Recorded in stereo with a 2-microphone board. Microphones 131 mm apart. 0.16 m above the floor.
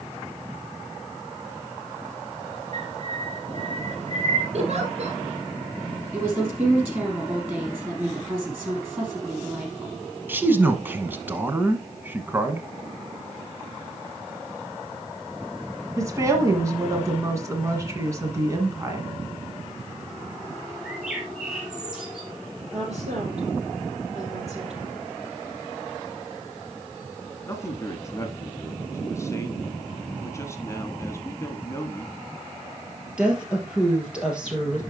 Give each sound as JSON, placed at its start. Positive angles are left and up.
{"t": 2.7, "sound": "a bird", "side_deg": -50, "distance_m": 2.0}
{"t": 4.5, "sound": "a giggle", "side_deg": -55, "distance_m": 2.0}
{"t": 6.1, "sound": "a woman speaking", "side_deg": -15, "distance_m": 5.0}
{"t": 10.3, "sound": "a man speaking", "side_deg": -15, "distance_m": 1.1}
{"t": 16.0, "sound": "a woman speaking", "side_deg": -25, "distance_m": 1.7}
{"t": 20.8, "sound": "a bird", "side_deg": -5, "distance_m": 3.5}
{"t": 22.7, "sound": "a woman speaking", "side_deg": -55, "distance_m": 4.0}
{"t": 27.5, "sound": "a man speaking", "side_deg": 20, "distance_m": 1.3}
{"t": 33.2, "sound": "a woman speaking", "side_deg": -5, "distance_m": 3.0}